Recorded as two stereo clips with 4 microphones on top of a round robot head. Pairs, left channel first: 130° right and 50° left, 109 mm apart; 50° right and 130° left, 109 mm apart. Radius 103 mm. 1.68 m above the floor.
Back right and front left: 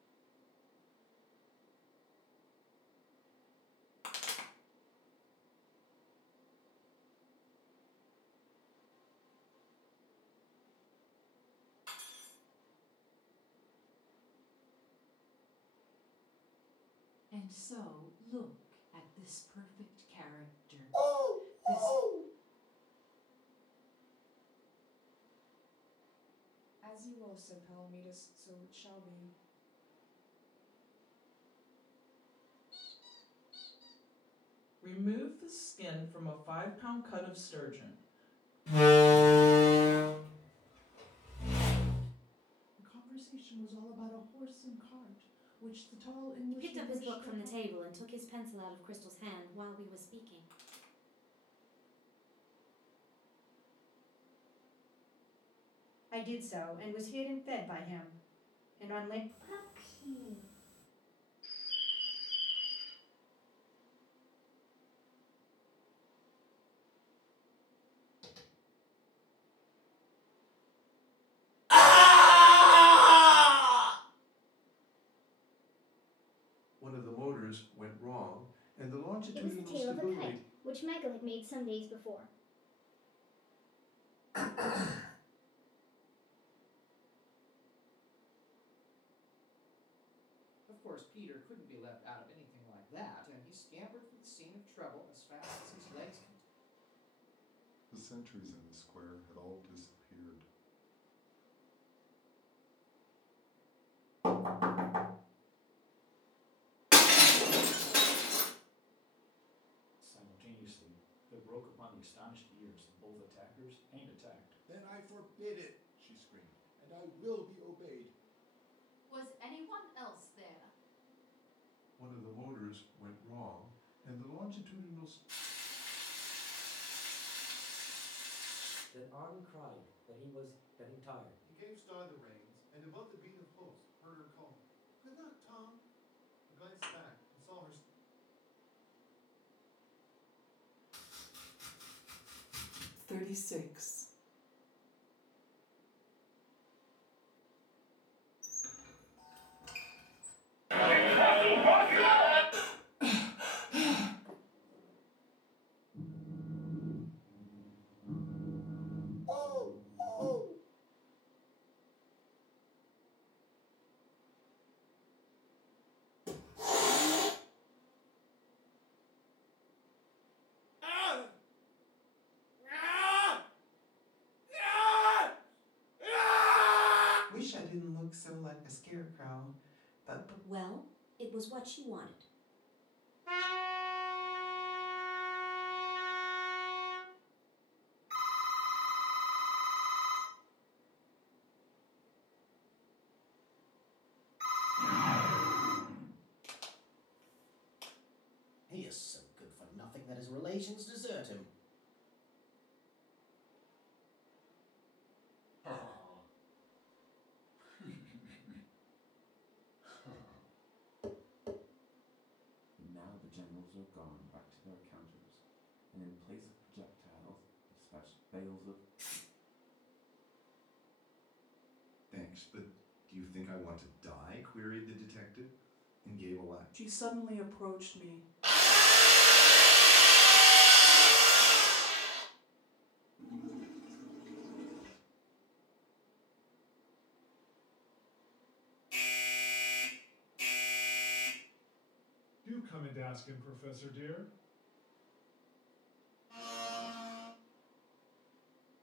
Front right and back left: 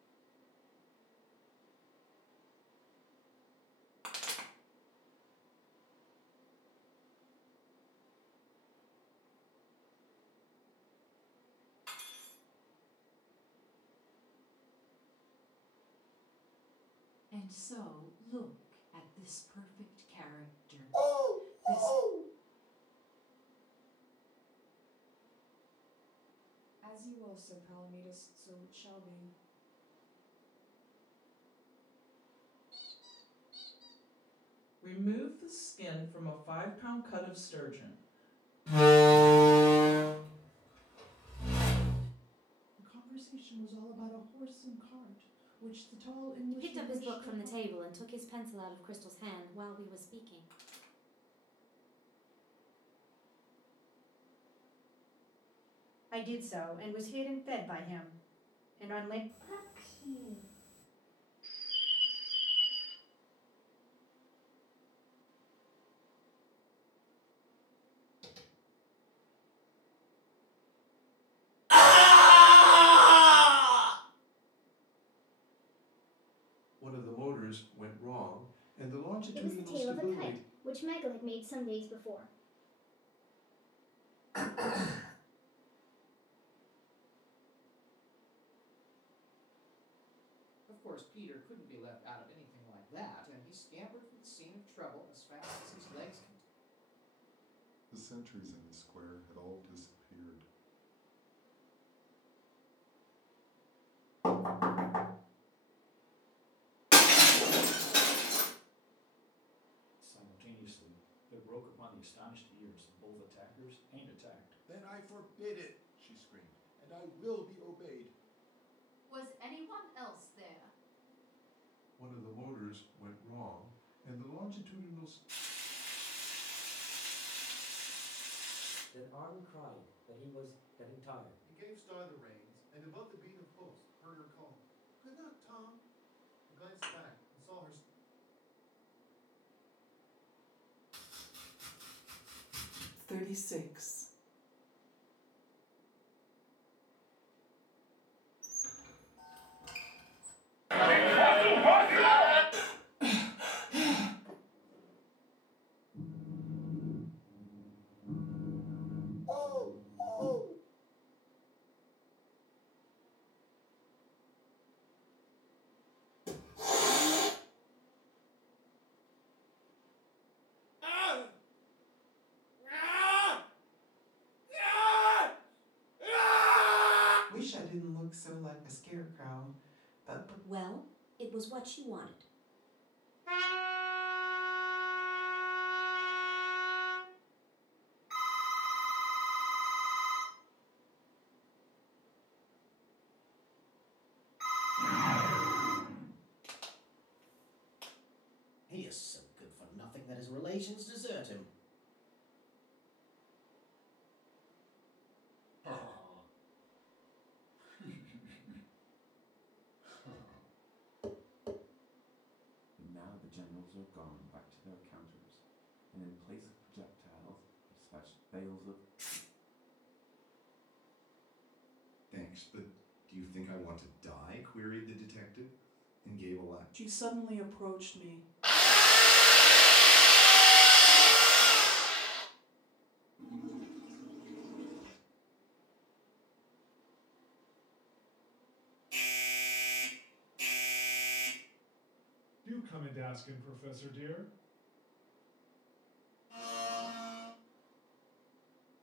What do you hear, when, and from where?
4.0 s a pop: 150° right, 0.6 m
11.9 s cutlery clinking: 35° left, 0.7 m
17.3 s a woman speaking: 90° right, 0.8 m
20.9 s a bird: 85° right, 0.9 m
26.8 s a woman speaking: 150° left, 0.8 m
32.7 s a squeak: 175° right, 1.8 m
34.8 s a woman speaking: 65° right, 1.1 m
38.7 s a door slam: 130° right, 1.5 m
42.8 s a woman speaking: 160° left, 0.6 m
46.5 s a woman speaking: 75° left, 0.5 m
50.5 s a pop: 110° right, 0.8 m
56.1 s a woman speaking: 155° right, 1.4 m
59.3 s a child speaking: 115° right, 1.9 m
61.4 s a bird: 140° right, 1.0 m
68.2 s tapping: 170° left, 1.1 m
71.7 s a scream: 135° left, 0.7 m
76.8 s a man speaking: 60° right, 0.9 m
79.3 s a woman speaking: 125° right, 1.2 m
84.3 s throat clearing: 115° right, 1.8 m
90.7 s a man speaking: 95° right, 0.8 m
95.4 s a drawer: 175° right, 1.7 m
97.9 s a man speaking: 150° left, 0.6 m
104.2 s knocking: 10° left, 0.7 m
106.9 s breaking glass: 30° right, 1.0 m
110.0 s a man speaking: 35° right, 1.1 m
114.7 s a man speaking: 35° left, 0.5 m
119.1 s a woman speaking: 165° right, 1.2 m
122.0 s a man speaking: 95° right, 1.5 m
125.3 s frying: 75° right, 1.9 m
128.9 s a man speaking: 35° right, 0.7 m
131.4 s a man speaking: 170° right, 1.5 m
136.8 s a thud: 130° right, 1.0 m
140.9 s chopping: 170° left, 0.7 m
143.0 s a woman speaking: 110° right, 1.2 m
148.4 s a squeak: 170° left, 1.9 m
150.7 s a shout: 55° left, 0.6 m
152.5 s breathing: straight behind, 1.3 m
154.2 s a sliding door: 120° right, 1.7 m
155.9 s a phone buzzing: 55° right, 1.2 m
159.3 s a bird: 115° right, 1.1 m
166.3 s a hiss: 15° right, 1.0 m
170.8 s a scream: 100° right, 1.0 m
177.3 s a woman speaking: 165° right, 1.5 m
180.4 s a woman speaking: 85° left, 0.5 m
183.3 s a trumpet: 125° left, 0.6 m
188.1 s a phone ringing: 150° right, 0.6 m
194.8 s a whoosh: 165° right, 1.2 m
196.4 s a crack: 130° right, 1.0 m
198.7 s a man speaking: 80° right, 1.0 m
205.6 s laughter: 140° left, 0.7 m
211.0 s tapping: 85° left, 0.7 m
212.8 s a man speaking: 85° left, 0.9 m
219.0 s tape being pulled: 130° right, 0.8 m
222.1 s a man speaking: 30° right, 1.1 m
226.7 s a woman speaking: 165° left, 0.8 m
228.4 s a drill: 30° left, 0.5 m
233.2 s a splash: 175° left, 0.9 m
238.9 s an alarm: straight behind, 0.7 m
242.4 s a man speaking: straight behind, 1.1 m
246.3 s a blender: 45° right, 0.8 m